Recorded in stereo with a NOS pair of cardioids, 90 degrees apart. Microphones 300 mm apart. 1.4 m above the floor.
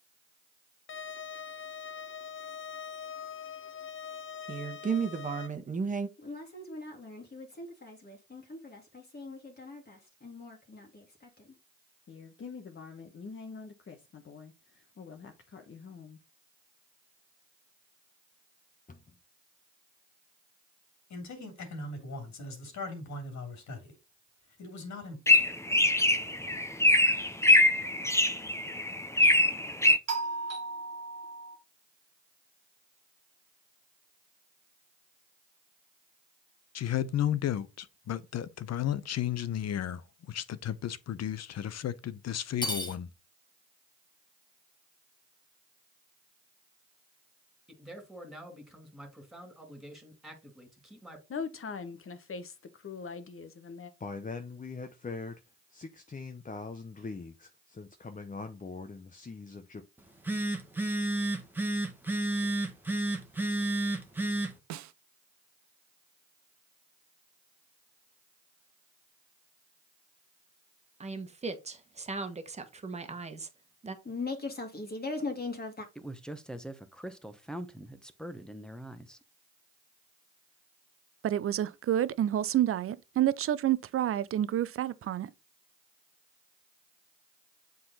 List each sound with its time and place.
0.9 s a violin: 40° left, 0.9 m
4.5 s a woman speaking: 25° right, 1.3 m
6.2 s a woman speaking: 30° left, 2 m
12.1 s a woman speaking: 40° left, 1.1 m
18.9 s a cupboard door: 25° left, 1.3 m
21.1 s a man speaking: 65° left, 3 m
25.3 s a bird: 10° left, 0.8 m
30.1 s a doorbell: 60° right, 1.7 m
36.8 s a man speaking: 60° left, 0.8 m
42.6 s cutlery clinking: 15° left, 1.5 m
47.7 s a man speaking: straight ahead, 3 m
51.3 s a woman speaking: 45° left, 1.2 m
54.0 s a man speaking: 25° left, 0.8 m
60.0 s a phone buzzing: 5° right, 1.4 m
64.7 s a snare drum: 65° right, 0.6 m
71.0 s a woman speaking: 20° right, 1.5 m
74.0 s a woman speaking: 30° left, 2 m
76.0 s a man speaking: 5° left, 1.1 m
81.2 s a woman speaking: 45° right, 0.6 m